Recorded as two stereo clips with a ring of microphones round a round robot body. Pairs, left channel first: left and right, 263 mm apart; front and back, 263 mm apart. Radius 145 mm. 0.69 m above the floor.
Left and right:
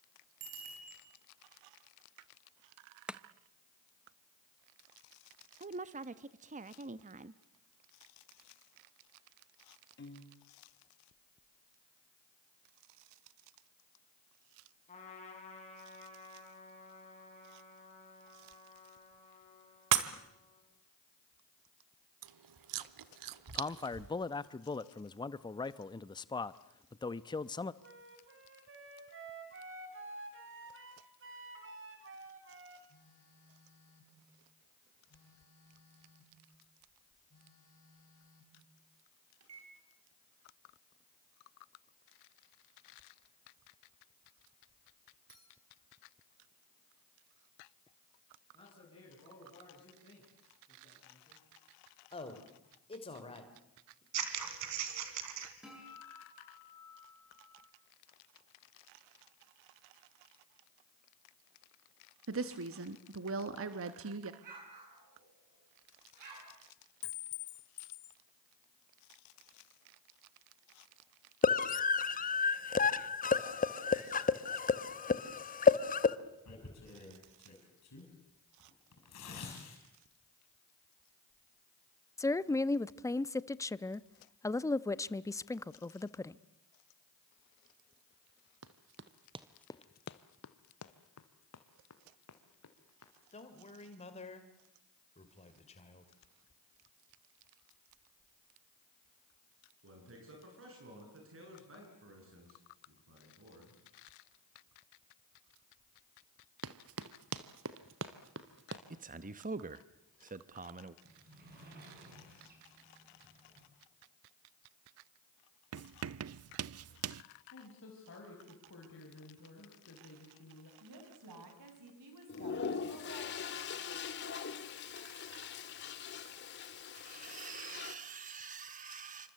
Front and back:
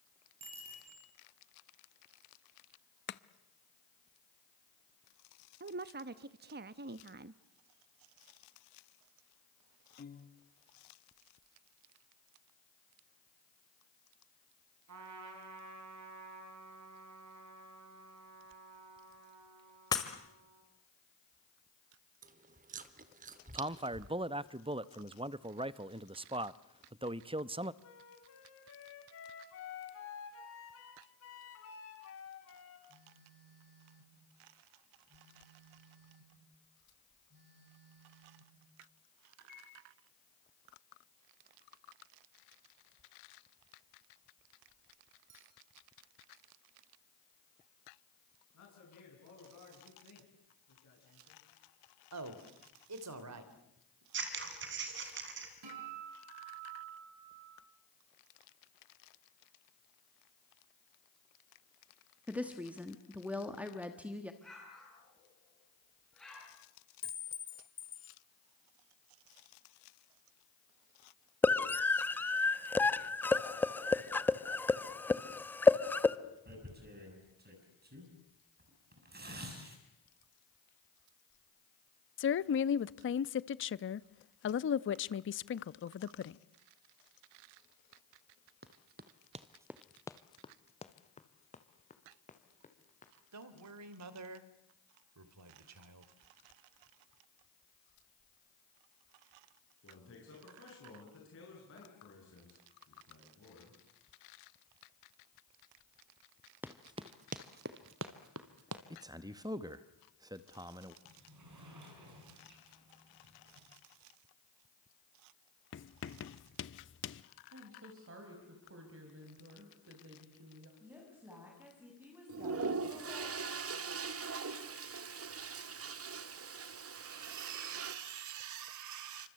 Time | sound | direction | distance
0.4 | a bicycle bell | 110° right | 9.5 m
3.1 | chopping | 5° right | 0.7 m
5.6 | a woman speaking | 145° right | 0.6 m
10.0 | a piano | 50° left | 1.6 m
14.9 | a trumpet | 160° left | 4.5 m
19.9 | breaking glass | 80° right | 1.5 m
22.2 | chewing | 115° right | 0.8 m
23.5 | a man speaking | 140° left | 0.7 m
27.8 | a flute | 45° right | 3.5 m
32.9 | a phone buzzing | 130° left | 6 m
39.4 | a microwave | 60° right | 4.5 m
45.3 | a clink | 125° right | 6.5 m
48.5 | a man speaking | 20° left | 7.5 m
52.1 | a man speaking | 160° left | 3 m
54.1 | scissors | 125° right | 2.5 m
55.6 | a guitar | 175° right | 7 m
62.3 | a woman speaking | 95° right | 1.3 m
64.4 | an explosion | 90° right | 9 m
67.0 | a clink | 55° left | 1.2 m
71.4 | a scream | 75° left | 1.2 m
76.5 | tearing paper | 125° left | 8 m
82.2 | a woman speaking | 15° left | 0.7 m
88.6 | running footsteps | 125° right | 1.3 m
93.3 | a man speaking | 160° left | 2 m
99.8 | a man speaking | 50° right | 7.5 m
106.6 | running footsteps | 100° right | 0.9 m
108.9 | a man speaking | 115° right | 0.9 m
111.0 | a sliding door | 150° right | 5.5 m
115.7 | writing | 55° right | 0.6 m
117.5 | a woman speaking | 140° left | 4 m
120.8 | a woman speaking | 95° right | 6.5 m
122.3 | a toilet flushing | 145° left | 1.4 m
127.0 | cutlery clinking | 155° right | 1.0 m